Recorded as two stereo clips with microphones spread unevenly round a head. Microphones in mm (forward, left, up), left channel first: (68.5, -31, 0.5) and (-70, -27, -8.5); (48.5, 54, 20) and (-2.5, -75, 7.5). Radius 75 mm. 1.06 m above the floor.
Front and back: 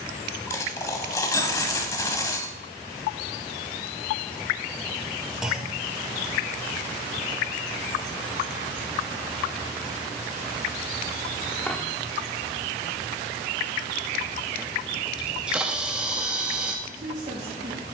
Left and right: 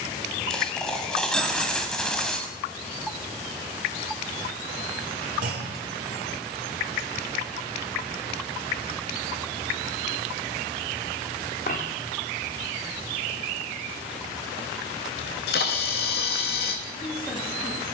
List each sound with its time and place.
0.5 s a dropped coin: 5° left, 0.9 m
5.4 s a clunk: 95° right, 1.4 m
11.7 s a dropped coin: 75° left, 0.8 m
15.2 s a camera shutter: 95° left, 0.8 m
16.9 s a woman speaking: 145° left, 1.1 m